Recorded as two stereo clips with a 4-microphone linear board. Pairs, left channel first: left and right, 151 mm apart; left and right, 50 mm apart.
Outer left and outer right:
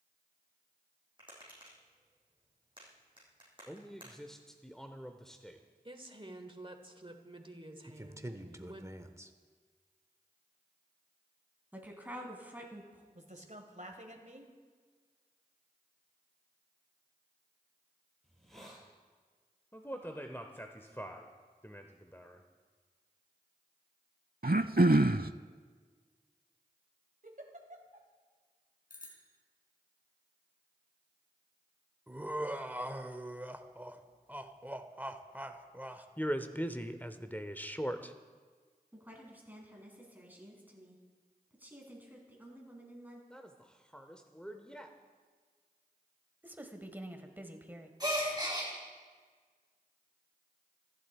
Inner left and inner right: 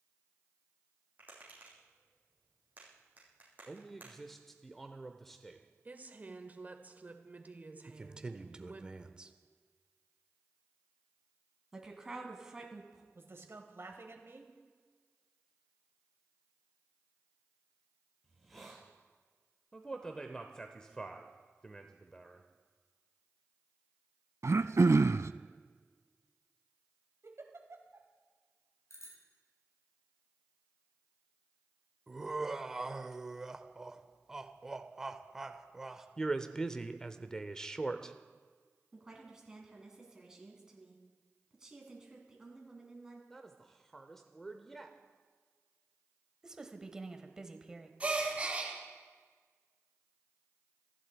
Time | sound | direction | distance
1.2 | tapping | 30° right (ahead or behind) | 5.5 m
3.7 | a man speaking | 5° left (ahead or behind) | 0.9 m
5.8 | a woman speaking | 35° right (ahead or behind) | 1.5 m
7.9 | a man speaking | 20° right (ahead or behind) | 1.0 m
11.7 | a woman speaking | 10° right (ahead or behind) | 2.5 m
13.2 | a man speaking | 50° right (ahead or behind) | 2 m
18.2 | a hiss | centre (ahead or behind) | 5 m
19.7 | a man speaking | 15° left (ahead or behind) | 1.0 m
24.4 | throat clearing | 70° right (ahead or behind) | 0.5 m
27.2 | a giggle | 60° right (ahead or behind) | 2 m
28.9 | a bicycle bell | 60° left (ahead or behind) | 3 m
32.1 | laughter | 10° right (ahead or behind) | 1.0 m
36.2 | a man speaking | 10° left (ahead or behind) | 0.8 m
38.9 | a woman speaking | 10° right (ahead or behind) | 4 m
43.3 | a woman speaking | 5° left (ahead or behind) | 0.9 m
46.4 | a woman speaking | 10° right (ahead or behind) | 1.5 m
48.0 | a gasp | 25° right (ahead or behind) | 4 m